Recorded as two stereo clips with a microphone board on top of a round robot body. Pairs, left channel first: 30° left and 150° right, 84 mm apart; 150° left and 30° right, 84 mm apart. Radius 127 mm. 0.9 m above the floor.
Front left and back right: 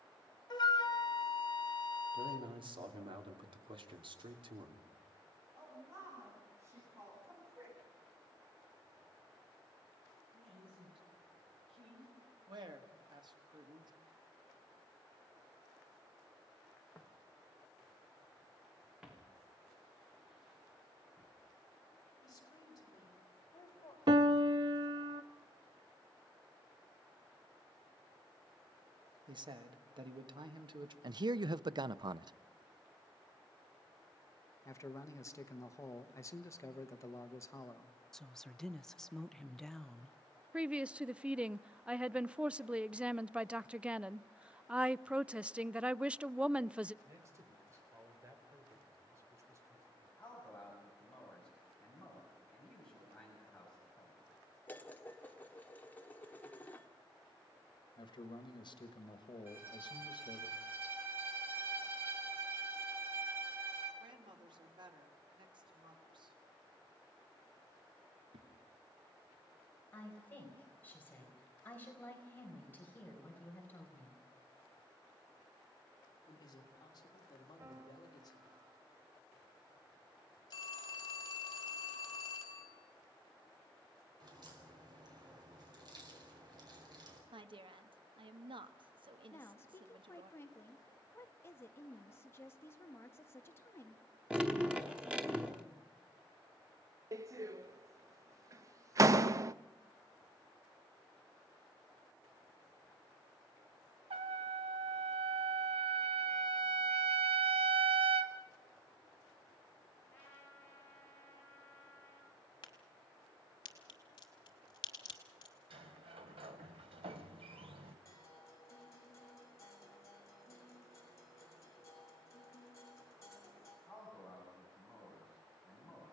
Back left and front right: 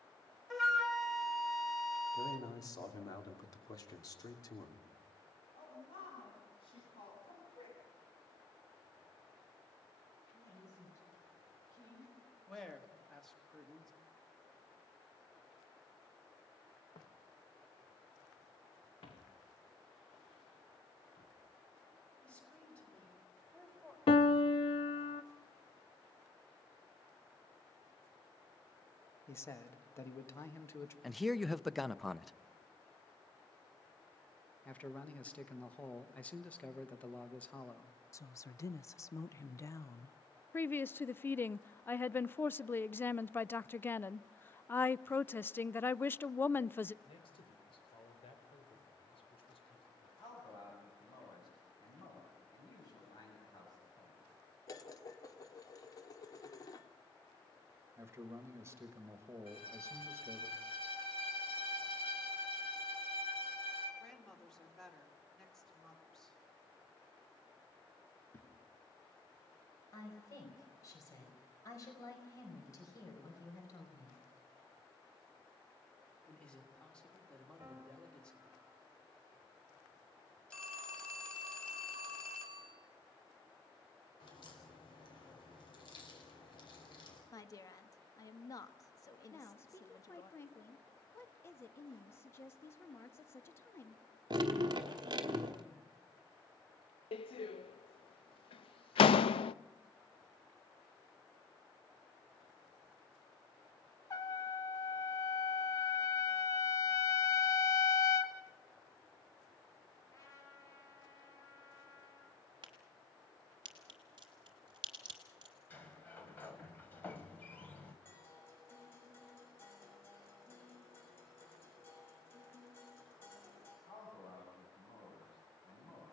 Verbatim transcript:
Perry and I sought him out and put the question straight to him. Oh, Mama, she's called Comfort. Why isn't he? Where? Asked Prudence. He screamed to me. Wherefore? He said that he would tie him to a tree. And here you have begun upon it. After running a stick in the hole, I soon discovered that the log was hollow. So Sardinus smote him down. Previous to the feeding, I had been forcibly examined by Doctor Gannon, I protesting that I wished a woman physician. Next to these followed that performance, which was continued. I'll go out with the mowers and mow, and you shall mind the house at home. After running a stick in the hole, I soon discovered. Grandmothers are better next to mothers. I think, she said, I should like Henry to hear what you have told me. And is it possible that among the delegates to... My dear aunt, I am not so innocent. Now, speaking quite frankly, what is it in you suggests these remarks at such a time? It too. I'll go out with the mowers and mow.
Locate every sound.
0.5 s a flute: 60° left, 2 m
2.1 s a man speaking: 165° right, 2.5 m
5.5 s a woman speaking: 150° left, 9.5 m
10.3 s a woman speaking: 155° right, 5.5 m
12.5 s a man speaking: 125° right, 2.5 m
16.9 s footsteps: 115° left, 2 m; by 21.4 s 130° left, 6 m
22.2 s a woman speaking: 75° left, 4.5 m
24.1 s a piano: 175° left, 0.5 m
29.3 s a man speaking: 155° right, 1.8 m
31.0 s a man speaking: 120° right, 0.6 m
34.6 s a man speaking: 80° left, 1.4 m
38.1 s a woman speaking: 110° left, 0.7 m
40.5 s a woman speaking: 155° left, 0.5 m
47.0 s a man speaking: 155° left, 4 m
50.2 s a man speaking: 110° left, 6.5 m
54.7 s dishes clattering: 100° left, 1.4 m
58.0 s a man speaking: 25° left, 1.6 m
59.5 s a violin: 145° left, 3 m
64.0 s a woman speaking: 125° right, 3.5 m
68.3 s a thud: 145° right, 3 m
69.9 s a woman speaking: 100° left, 4.5 m
76.3 s a man speaking: 70° left, 3 m
77.6 s a piano: 100° right, 2.5 m
80.5 s a phone ringing: 70° left, 4 m
84.2 s a crack: 175° left, 5 m
87.3 s a woman speaking: 160° right, 1.3 m
89.3 s a woman speaking: 90° left, 1.4 m
94.3 s dripping: 70° right, 1.1 m
97.1 s a door slam: 155° left, 0.5 m
104.1 s a trumpet: 155° right, 1.5 m
110.0 s a trumpet: 95° left, 6.5 m
112.6 s a crack: 5° left, 0.9 m
115.7 s a sliding door: 140° right, 1.4 m
118.0 s a guitar: 85° left, 6 m
123.9 s a man speaking: 110° left, 7.5 m